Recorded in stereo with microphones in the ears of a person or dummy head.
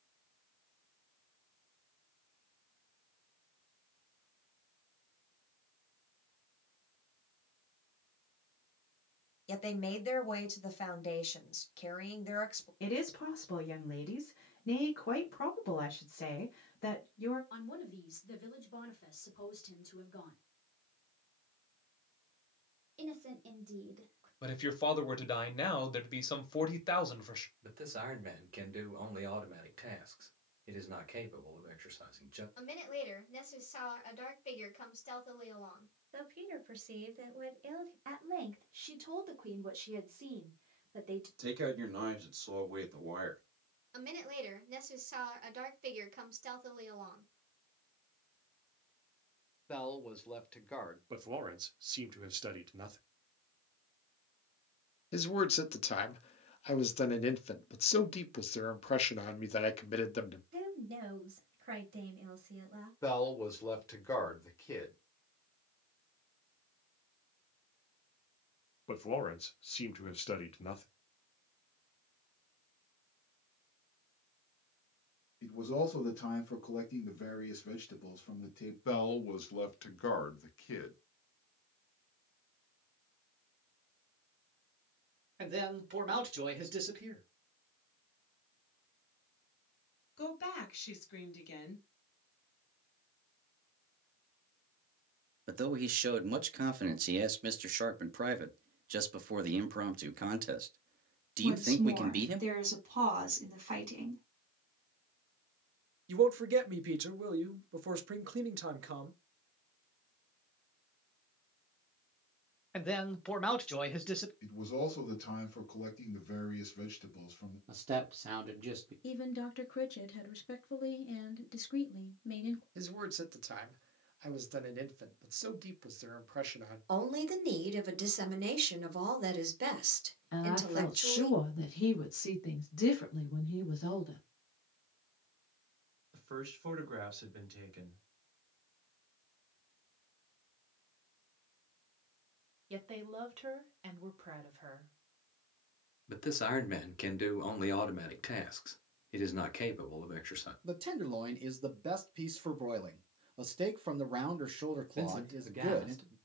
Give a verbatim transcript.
Yet they made their way to the foundations, carrying their exp- It is possible, young ladies, nay, quite probable, I should say, that your... On one of these, the village Boniface supposed him to have gone. Innocent indeed. But if your father were to die now, there'd be some forty thousand for sure. But this Iron Man can do only automatic tasks. It is not capable of exercising just... A minute later, Nessus saw a dark figure come stealthily along. Though Peter perceived that what ailed him, at length she told the queen what she had seen, but they... T- Take out your knives and saw away at the wire. A minute later, Nessus saw a dark figure come stealthily along. Belle was left to guard. But Florence seemed to have studied nothing. His words at the time, I was then an infant, but so deep was their impression on me that I committed them to... Who knows? Cried Dame Ilse at last. Belle was left to guard the kid. But Florence seemed to have studied nothing. It was also the time for collecting the various vegetables from the table. Belle was left to guard the kid. And then poor Mountjoy has disappeared. Go back, she screamed again. But though he showed much confidence, he asked Mister Sharp in private, just before the impromptu contest, "Do you Once think more, we can beat him?" There is a pause in the fighting. You won't forget me, Peter, will you, before spring cleaning time come? And then poor Mountjoy has disappeared. It was also the time for collecting the various vegetables from the... A step sounded just... Be- Even Doctor Critchett had respectfully and discreetly made in... His words at the time, I was then an infant, but so deep was their impression on... Only the need of a dissemination of all that is best. And I felt sure that he would see things differently when he was older. The first photographs had been taken. Yet they loved her and were proud of her. But this Iron Man can do only automatic tasks. It is not capable of exercise. The tenderloin is the best piece for broiling. A steak from the round or shoulder claw is good.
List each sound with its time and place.
9.5 s a woman speaking: 40° left (ahead or behind), 1.0 m
12.8 s a woman speaking: 55° left (ahead or behind), 0.9 m
17.5 s a woman speaking: 55° left (ahead or behind), 1.7 m
23.0 s a woman speaking: 40° right (ahead or behind), 1.3 m
24.4 s a man speaking: 30° left (ahead or behind), 0.8 m
27.6 s a man speaking: 50° right (ahead or behind), 1.4 m
32.6 s a woman speaking: 40° left (ahead or behind), 1.5 m
36.1 s a woman speaking: 45° right (ahead or behind), 1.0 m
38.0 s a woman speaking: 50° right (ahead or behind), 1.3 m
41.4 s a man speaking: 70° right (ahead or behind), 1.2 m
43.9 s a woman speaking: 50° right (ahead or behind), 1.0 m
49.7 s a man speaking: 10° left (ahead or behind), 0.7 m
51.1 s a man speaking: 25° right (ahead or behind), 0.6 m
55.1 s a man speaking: 35° left (ahead or behind), 0.5 m
60.5 s a woman speaking: 55° right (ahead or behind), 1.3 m
63.0 s a man speaking: 15° left (ahead or behind), 1.1 m
68.9 s a man speaking: 35° left (ahead or behind), 0.5 m
75.4 s a man speaking: 70° left (ahead or behind), 1.0 m
78.8 s a man speaking: 80° left, 0.7 m
85.4 s a man speaking: 60° right (ahead or behind), 1.8 m
90.2 s a woman speaking: 65° left (ahead or behind), 1.5 m
95.5 s a man speaking: 45° right (ahead or behind), 0.6 m
101.4 s a woman speaking: 50° right (ahead or behind), 1.8 m
106.1 s a man speaking: 70° right (ahead or behind), 0.7 m
112.7 s a man speaking: 5° left (ahead or behind), 0.6 m
114.4 s a man speaking: 60° left (ahead or behind), 1.3 m
117.7 s a man speaking: 40° right (ahead or behind), 0.7 m
119.0 s a woman speaking: 75° left (ahead or behind), 0.8 m
122.8 s a man speaking: 65° right (ahead or behind), 0.8 m
126.9 s a woman speaking: 60° right (ahead or behind), 1.2 m
130.3 s a woman speaking: 75° left (ahead or behind), 1.1 m
136.1 s a man speaking: 65° right (ahead or behind), 1.5 m
142.7 s a woman speaking: 40° right (ahead or behind), 1.0 m
146.1 s a man speaking: 50° left (ahead or behind), 0.8 m
150.6 s a man speaking: 30° right (ahead or behind), 0.6 m
154.9 s a man speaking: 40° right (ahead or behind), 0.8 m